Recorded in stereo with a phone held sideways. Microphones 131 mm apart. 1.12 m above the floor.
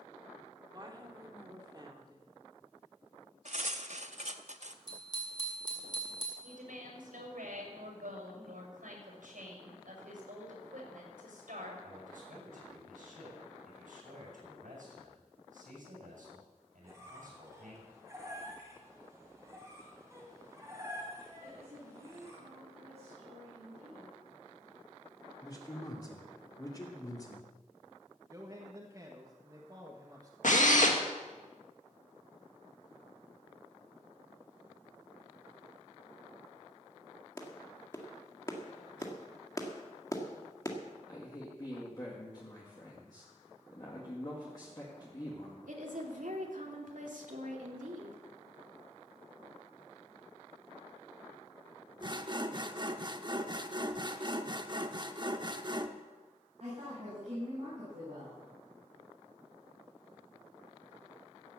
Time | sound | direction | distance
0.7 | a woman speaking | 30° right (ahead or behind) | 2.5 m
3.5 | cutlery clinking | 60° right (ahead or behind) | 0.8 m
4.9 | a bicycle bell | 35° left (ahead or behind) | 5 m
6.4 | a woman speaking | 80° right | 6.5 m
11.8 | a man speaking | 80° right | 7 m
16.8 | a squeak | 20° right (ahead or behind) | 3 m
21.4 | a woman speaking | 45° right (ahead or behind) | 8 m
25.4 | a man speaking | 30° left (ahead or behind) | 3 m
28.3 | a man speaking | 25° right (ahead or behind) | 1.6 m
30.4 | a drill | 70° left (ahead or behind) | 1.7 m
37.4 | a clap | 25° left (ahead or behind) | 1.6 m
41.1 | a man speaking | 30° left (ahead or behind) | 2 m
45.7 | a woman speaking | 75° right (ahead or behind) | 2.5 m
52.0 | sawing | 35° right (ahead or behind) | 0.8 m
56.6 | a woman speaking | 55° right (ahead or behind) | 6 m